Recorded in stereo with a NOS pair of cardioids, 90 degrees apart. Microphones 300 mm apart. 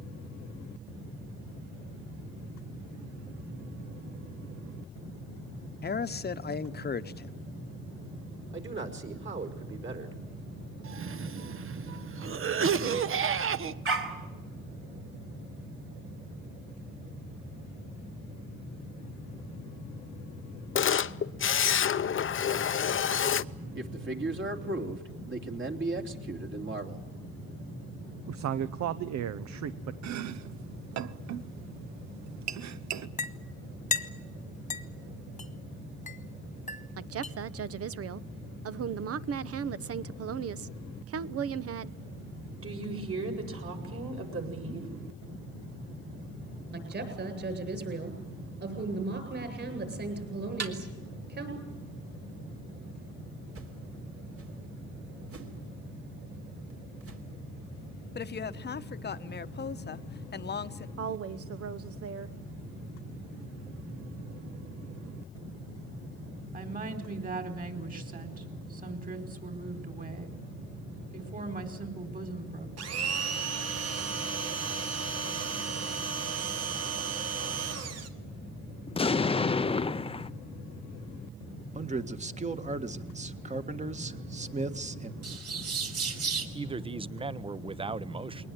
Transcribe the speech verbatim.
Harris said I encouraged him. I do not see how it could be better. If the figures are approved, they can then be executed in marble. Usanga clawed the air and shrieked, but... Like Jephthah, judge of Israel, of whom the mock-mad Hamlet sang to Polonius, Count William had... Do you hear the talking of the leaf? Like Jephthah, judge of Israel, of whom the mock-mad Hamlet sang to Polonius, Count... But if you have half forgotten Mariposa, and long since... Always the rose is there. I mind me that of anguish sent, some drifts were moved away, before my simple bosom broke. Hundreds of skilled artisans, carpenters, smiths, and... Either these men were without emotion,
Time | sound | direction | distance
5.8 | a man speaking | 35° left | 1.1 m
8.5 | a man speaking | 40° right | 4.5 m
10.8 | a cough | 45° right | 1.2 m
13.8 | a dog barking | 45° right | 3.5 m
20.8 | a camera shutter | 45° left | 0.7 m
23.8 | a man speaking | 40° right | 3 m
28.3 | a man speaking | 65° right | 0.9 m
30.0 | chopping | 65° right | 0.9 m
33.2 | a clink | 25° left | 1.5 m
37.0 | a woman speaking | 55° right | 1.0 m
42.6 | a woman speaking | 50° right | 7.5 m
46.7 | a woman speaking | 35° right | 8 m
50.6 | a snare drum | 60° right | 3 m
53.5 | a whoosh | 50° right | 3 m
58.1 | a woman speaking | 35° left | 1.0 m
61.0 | a woman speaking | 50° right | 1.0 m
66.5 | a woman speaking | 30° right | 4 m
72.8 | a blender | 55° right | 2 m
78.9 | an explosion | 20° left | 0.7 m
81.8 | a man speaking | 25° right | 1.7 m
85.2 | a bird | 55° right | 4 m
86.5 | a man speaking | 20° right | 0.8 m